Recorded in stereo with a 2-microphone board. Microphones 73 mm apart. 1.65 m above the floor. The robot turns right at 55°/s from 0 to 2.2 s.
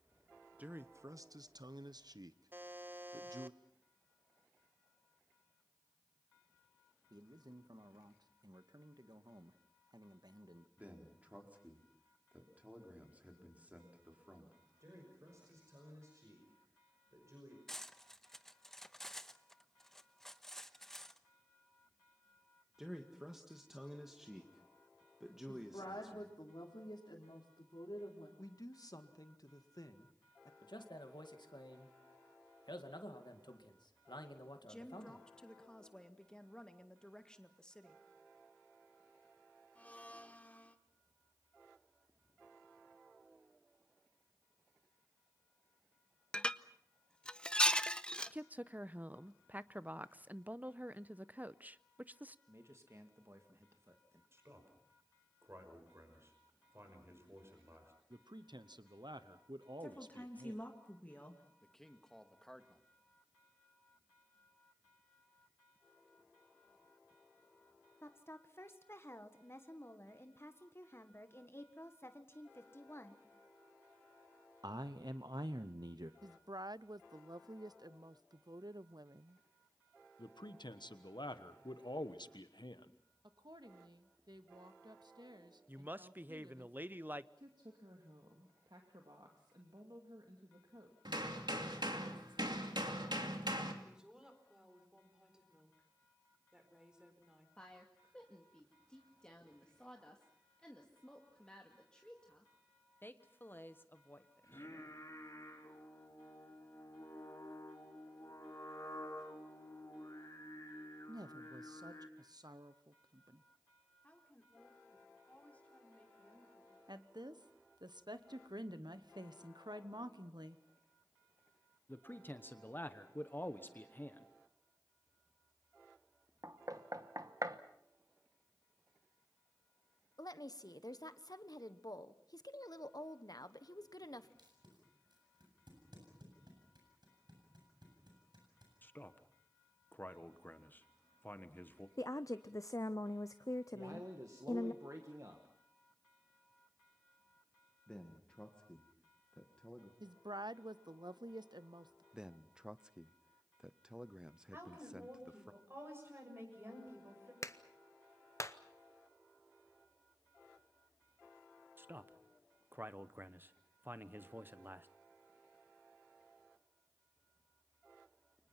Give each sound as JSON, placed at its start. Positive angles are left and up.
{"t": 0.6, "sound": "a man speaking", "azimuth_deg": -155, "distance_m": 0.7}
{"t": 2.5, "sound": "a buzzer", "side_deg": -30, "distance_m": 0.8}
{"t": 7.1, "sound": "a man speaking", "side_deg": -65, "distance_m": 1.3}
{"t": 10.8, "sound": "a man speaking", "side_deg": -20, "distance_m": 4.5}
{"t": 14.8, "sound": "a man speaking", "side_deg": -45, "distance_m": 5.5}
{"t": 17.7, "sound": "cutlery clinking", "side_deg": 5, "distance_m": 0.9}
{"t": 22.8, "sound": "a man speaking", "side_deg": -5, "distance_m": 1.5}
{"t": 25.5, "sound": "a woman speaking", "side_deg": 70, "distance_m": 3.5}
{"t": 28.4, "sound": "a man speaking", "side_deg": 55, "distance_m": 1.8}
{"t": 30.6, "sound": "a man speaking", "side_deg": 80, "distance_m": 2.0}
{"t": 34.6, "sound": "a woman speaking", "side_deg": 10, "distance_m": 1.7}
{"t": 39.8, "sound": "a blender", "side_deg": 20, "distance_m": 1.3}
{"t": 46.3, "sound": "dishes clattering", "side_deg": 10, "distance_m": 0.6}
{"t": 48.3, "sound": "a woman speaking", "side_deg": -25, "distance_m": 0.6}
{"t": 52.5, "sound": "a man speaking", "side_deg": -40, "distance_m": 2.0}
{"t": 54.3, "sound": "a man speaking", "side_deg": -35, "distance_m": 5.5}
{"t": 58.1, "sound": "a man speaking", "side_deg": -80, "distance_m": 1.0}
{"t": 59.8, "sound": "a woman speaking", "side_deg": 20, "distance_m": 2.5}
{"t": 61.6, "sound": "a man speaking", "side_deg": 5, "distance_m": 1.7}
{"t": 68.0, "sound": "a woman speaking", "side_deg": 35, "distance_m": 1.5}
{"t": 74.6, "sound": "a man speaking", "side_deg": -65, "distance_m": 0.8}
{"t": 76.2, "sound": "a woman speaking", "side_deg": -65, "distance_m": 0.5}
{"t": 80.2, "sound": "a man speaking", "side_deg": 85, "distance_m": 1.2}
{"t": 83.2, "sound": "a woman speaking", "side_deg": -75, "distance_m": 1.7}
{"t": 85.7, "sound": "a woman speaking", "side_deg": -25, "distance_m": 0.7}
{"t": 87.4, "sound": "a woman speaking", "side_deg": -70, "distance_m": 2.5}
{"t": 91.0, "sound": "hammering", "side_deg": -80, "distance_m": 2.5}
{"t": 93.8, "sound": "a woman speaking", "side_deg": -10, "distance_m": 4.5}
{"t": 97.6, "sound": "a woman speaking", "side_deg": 10, "distance_m": 2.0}
{"t": 103.0, "sound": "a woman speaking", "side_deg": 30, "distance_m": 1.3}
{"t": 104.4, "sound": "singing", "side_deg": 50, "distance_m": 5.5}
{"t": 111.1, "sound": "a woman speaking", "side_deg": -60, "distance_m": 0.8}
{"t": 114.0, "sound": "a woman speaking", "side_deg": 20, "distance_m": 4.0}
{"t": 116.9, "sound": "a woman speaking", "side_deg": -70, "distance_m": 1.3}
{"t": 121.9, "sound": "a man speaking", "side_deg": 30, "distance_m": 1.1}
{"t": 126.4, "sound": "knocking", "side_deg": -50, "distance_m": 1.0}
{"t": 130.2, "sound": "a woman speaking", "side_deg": 60, "distance_m": 1.1}
{"t": 134.4, "sound": "tape being pulled", "side_deg": -80, "distance_m": 8.0}
{"t": 138.8, "sound": "a man speaking", "side_deg": 25, "distance_m": 1.4}
{"t": 142.0, "sound": "a woman speaking", "side_deg": 50, "distance_m": 0.5}
{"t": 143.7, "sound": "a man speaking", "side_deg": -45, "distance_m": 1.9}
{"t": 147.9, "sound": "a man speaking", "side_deg": 10, "distance_m": 1.9}
{"t": 150.0, "sound": "a woman speaking", "side_deg": -75, "distance_m": 0.6}
{"t": 152.1, "sound": "a man speaking", "side_deg": -10, "distance_m": 0.7}
{"t": 154.5, "sound": "a woman speaking", "side_deg": -35, "distance_m": 7.5}
{"t": 157.4, "sound": "a clap", "side_deg": 40, "distance_m": 0.9}
{"t": 161.8, "sound": "a man speaking", "side_deg": -30, "distance_m": 0.9}